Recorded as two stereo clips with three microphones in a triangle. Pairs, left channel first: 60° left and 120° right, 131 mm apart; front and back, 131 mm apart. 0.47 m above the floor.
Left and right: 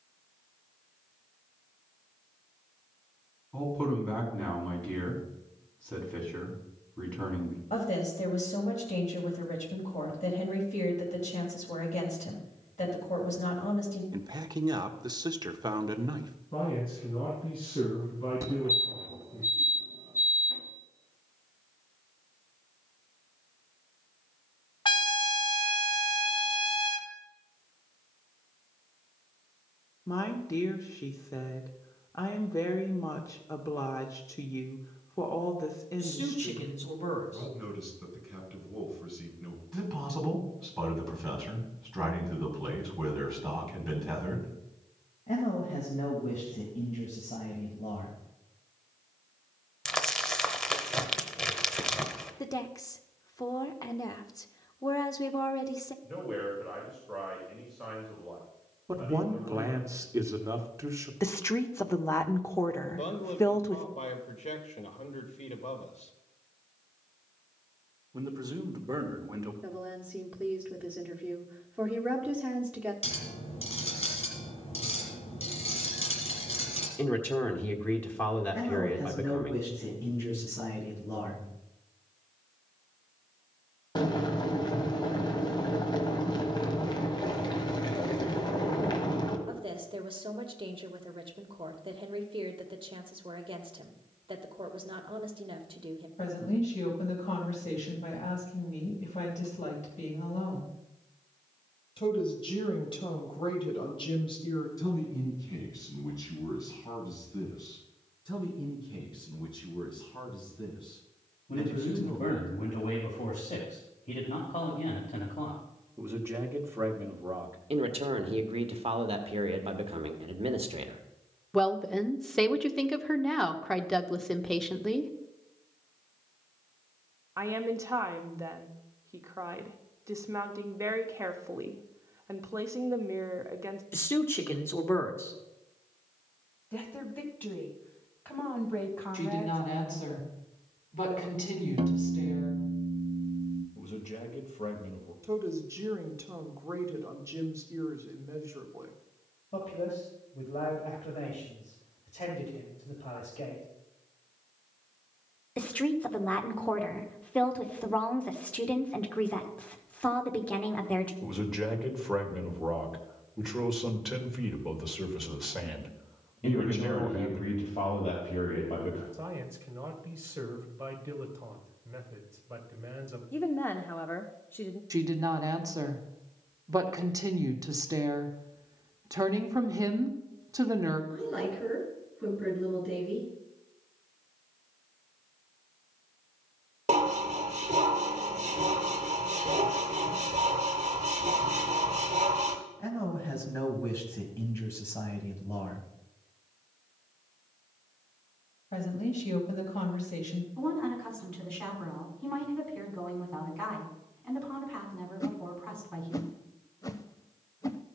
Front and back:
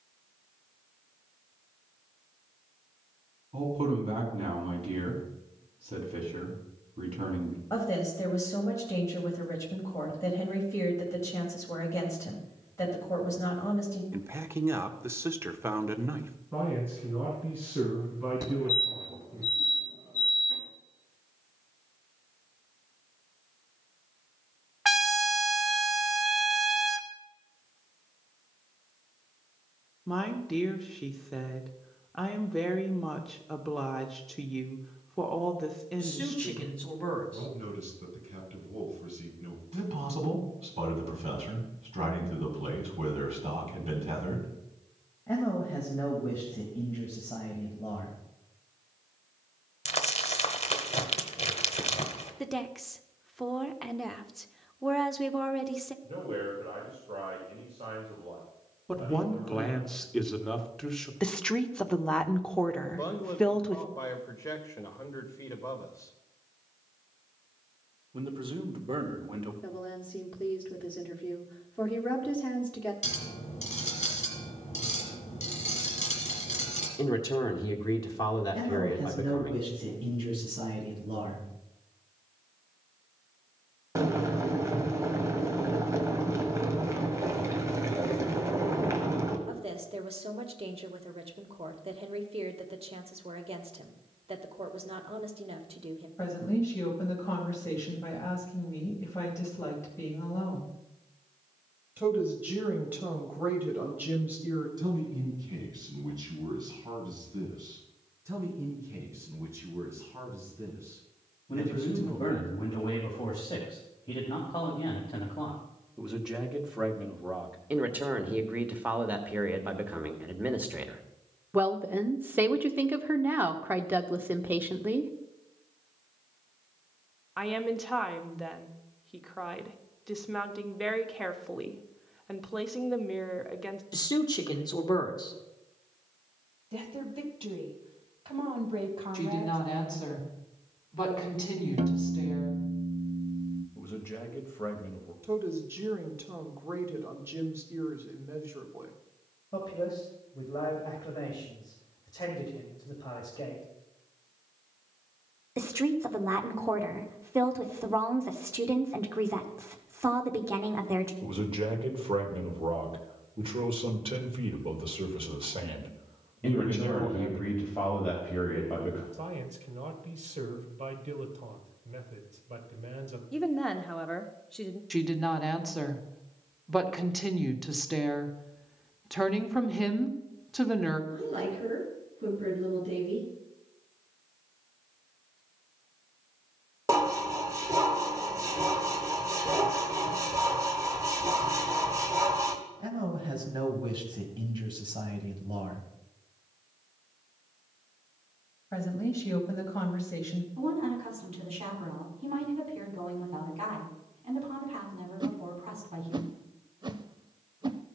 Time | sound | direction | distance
3.5 | a man speaking | 140° left | 4 m
7.7 | a woman speaking | 65° left | 2.5 m
14.1 | a man speaking | 130° right | 0.8 m
16.5 | a man speaking | 110° left | 5.5 m
18.4 | a fire alarm | 155° right | 1.8 m
24.9 | a trumpet | 90° left | 0.9 m
30.1 | a woman speaking | 85° left | 1.0 m
36.0 | a man speaking | 80° left | 3 m
37.3 | a man speaking | 150° left | 4 m
39.7 | a man speaking | 150° left | 3.5 m
45.3 | a man speaking | 70° left | 2 m
49.9 | crumpling | 25° right | 1.0 m
52.4 | a woman speaking | 90° left | 0.8 m
56.0 | a man speaking | 150° left | 2.5 m
58.9 | a man speaking | 80° right | 1.1 m
61.2 | a woman speaking | 70° left | 0.8 m
62.9 | a man speaking | 60° left | 1.4 m
68.1 | a man speaking | 165° right | 1.3 m
69.6 | a woman speaking | 50° right | 1.3 m
73.0 | a clink | 25° left | 2.5 m
77.0 | a man speaking | 5° left | 1.4 m
78.5 | a man speaking | 130° left | 6.5 m
84.0 | boiling | 115° left | 1.3 m
89.5 | a woman speaking | 155° right | 1.3 m
96.2 | a woman speaking | 65° left | 3 m
102.0 | a woman speaking | 105° left | 2.5 m
104.8 | a man speaking | 120° left | 4 m
108.2 | a man speaking | 110° left | 4.5 m
111.5 | a man speaking | 55° left | 2.5 m
116.0 | a man speaking | 105° right | 1.2 m
117.7 | a man speaking | 105° right | 1.1 m
121.5 | a woman speaking | 140° left | 0.7 m
127.4 | a woman speaking | 90° right | 0.9 m
133.9 | a man speaking | 10° left | 1.1 m
136.7 | a woman speaking | 135° left | 2.5 m
139.1 | a woman speaking | 55° left | 4 m
141.8 | a piano | 160° right | 1.0 m
143.8 | a man speaking | 70° left | 2 m
145.2 | a woman speaking | 140° right | 1.3 m
149.5 | a man speaking | 55° left | 2 m
155.6 | a woman speaking | 130° left | 1.1 m
161.2 | a man speaking | 150° left | 2 m
166.4 | a man speaking | 75° left | 2.5 m
169.1 | a man speaking | 170° left | 2 m
173.3 | a woman speaking | 75° left | 0.7 m
174.9 | a woman speaking | 90° right | 1.0 m
181.1 | a woman speaking | 145° left | 7 m
186.9 | dishes clattering | 115° right | 1.4 m
192.8 | a man speaking | 130° left | 2.5 m
198.7 | a woman speaking | 65° left | 2.5 m
200.6 | a woman speaking | 145° left | 4.5 m
205.2 | a whoosh | 125° left | 0.5 m